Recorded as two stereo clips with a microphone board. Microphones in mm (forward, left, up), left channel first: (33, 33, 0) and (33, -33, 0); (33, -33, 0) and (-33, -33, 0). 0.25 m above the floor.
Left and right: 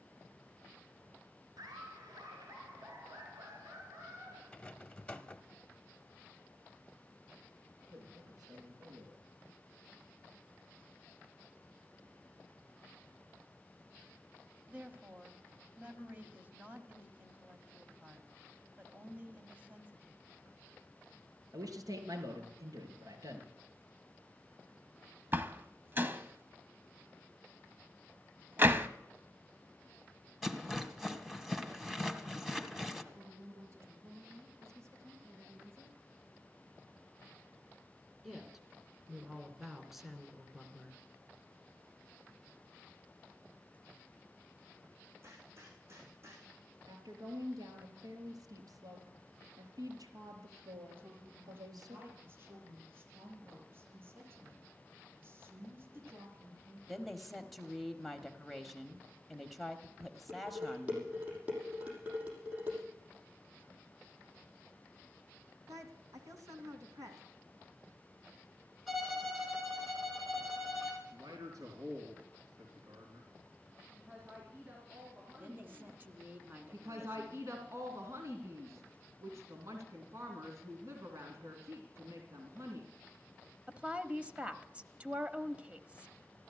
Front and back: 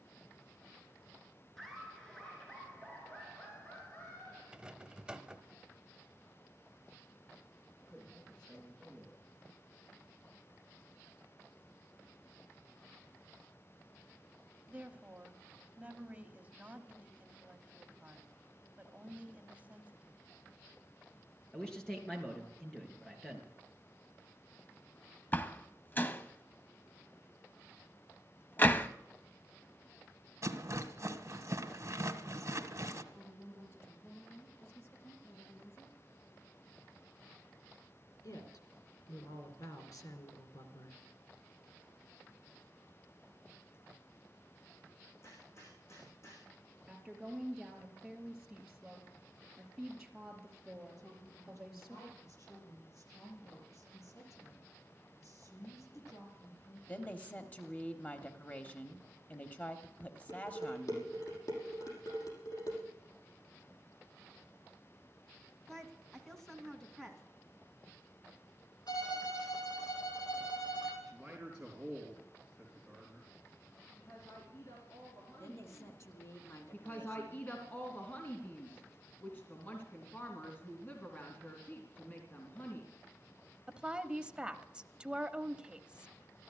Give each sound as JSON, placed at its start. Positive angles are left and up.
{"t": 1.6, "sound": "laughter", "azimuth_deg": -85, "distance_m": 3.5}
{"t": 4.5, "sound": "a rattle", "azimuth_deg": 125, "distance_m": 0.9}
{"t": 7.8, "sound": "a man speaking", "azimuth_deg": -75, "distance_m": 8.5}
{"t": 14.7, "sound": "a woman speaking", "azimuth_deg": -130, "distance_m": 1.6}
{"t": 21.5, "sound": "a man speaking", "azimuth_deg": -75, "distance_m": 4.5}
{"t": 25.3, "sound": "a door slam", "azimuth_deg": -45, "distance_m": 0.9}
{"t": 30.4, "sound": "a rattle", "azimuth_deg": -175, "distance_m": 1.5}
{"t": 33.1, "sound": "a woman speaking", "azimuth_deg": -50, "distance_m": 5.5}
{"t": 38.2, "sound": "a woman speaking", "azimuth_deg": -5, "distance_m": 3.0}
{"t": 45.2, "sound": "a gunshot", "azimuth_deg": -40, "distance_m": 9.5}
{"t": 46.9, "sound": "a woman speaking", "azimuth_deg": -95, "distance_m": 4.0}
{"t": 51.0, "sound": "a woman speaking", "azimuth_deg": -35, "distance_m": 7.5}
{"t": 56.9, "sound": "a woman speaking", "azimuth_deg": 0, "distance_m": 1.0}
{"t": 60.3, "sound": "dishes clattering", "azimuth_deg": -25, "distance_m": 6.0}
{"t": 65.7, "sound": "a woman speaking", "azimuth_deg": -80, "distance_m": 2.5}
{"t": 68.9, "sound": "a violin", "azimuth_deg": 0, "distance_m": 4.0}
{"t": 71.1, "sound": "a man speaking", "azimuth_deg": -95, "distance_m": 3.5}
{"t": 73.9, "sound": "a woman speaking", "azimuth_deg": -25, "distance_m": 3.5}
{"t": 75.4, "sound": "a woman speaking", "azimuth_deg": -35, "distance_m": 3.0}
{"t": 76.7, "sound": "a woman speaking", "azimuth_deg": -55, "distance_m": 2.5}
{"t": 83.7, "sound": "a woman speaking", "azimuth_deg": -125, "distance_m": 1.0}